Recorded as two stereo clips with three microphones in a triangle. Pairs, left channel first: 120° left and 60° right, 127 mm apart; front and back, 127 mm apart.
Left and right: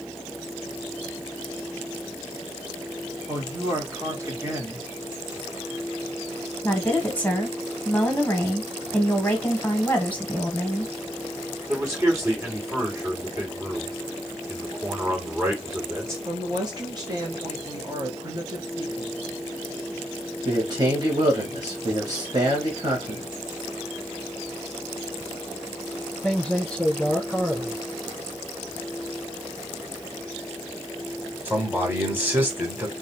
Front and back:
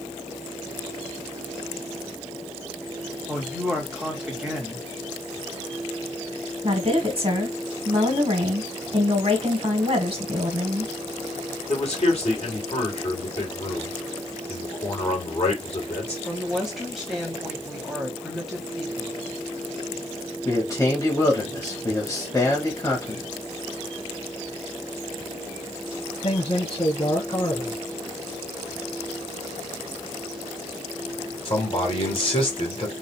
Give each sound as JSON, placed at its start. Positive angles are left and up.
{"t": 3.3, "sound": "a man speaking", "azimuth_deg": -100, "distance_m": 1.7}
{"t": 6.6, "sound": "a woman speaking", "azimuth_deg": -165, "distance_m": 1.7}
{"t": 11.7, "sound": "a man speaking", "azimuth_deg": 0, "distance_m": 2.5}
{"t": 16.2, "sound": "a woman speaking", "azimuth_deg": -95, "distance_m": 1.2}
{"t": 20.4, "sound": "a man speaking", "azimuth_deg": -45, "distance_m": 1.1}
{"t": 26.2, "sound": "a man speaking", "azimuth_deg": 40, "distance_m": 1.7}
{"t": 31.4, "sound": "a man speaking", "azimuth_deg": 10, "distance_m": 1.6}